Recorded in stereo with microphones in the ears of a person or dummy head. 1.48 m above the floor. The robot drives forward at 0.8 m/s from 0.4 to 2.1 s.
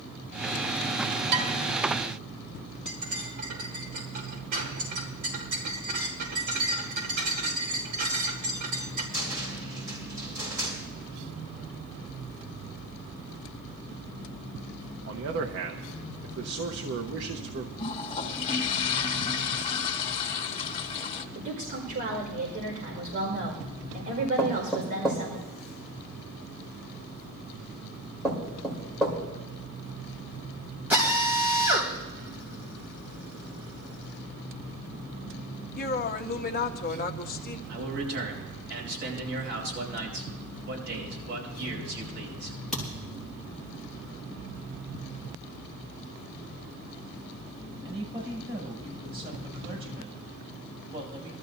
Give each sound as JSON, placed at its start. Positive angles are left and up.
{"t": 1.3, "sound": "dishes clattering", "side_deg": -60, "distance_m": 2.0}
{"t": 2.9, "sound": "cutlery clinking", "side_deg": -55, "distance_m": 5.0}
{"t": 9.1, "sound": "a cupboard door", "side_deg": -20, "distance_m": 6.0}
{"t": 15.1, "sound": "a man speaking", "side_deg": -65, "distance_m": 1.1}
{"t": 17.8, "sound": "a toilet flushing", "side_deg": 35, "distance_m": 1.4}
{"t": 21.4, "sound": "a woman speaking", "side_deg": -50, "distance_m": 5.0}
{"t": 24.4, "sound": "knocking", "side_deg": 0, "distance_m": 3.5}
{"t": 30.9, "sound": "a drill", "side_deg": -10, "distance_m": 3.0}
{"t": 35.8, "sound": "a woman speaking", "side_deg": 45, "distance_m": 1.2}
{"t": 37.7, "sound": "a man speaking", "side_deg": -60, "distance_m": 7.5}
{"t": 42.7, "sound": "a thud", "side_deg": 0, "distance_m": 4.5}
{"t": 47.9, "sound": "a woman speaking", "side_deg": -30, "distance_m": 7.0}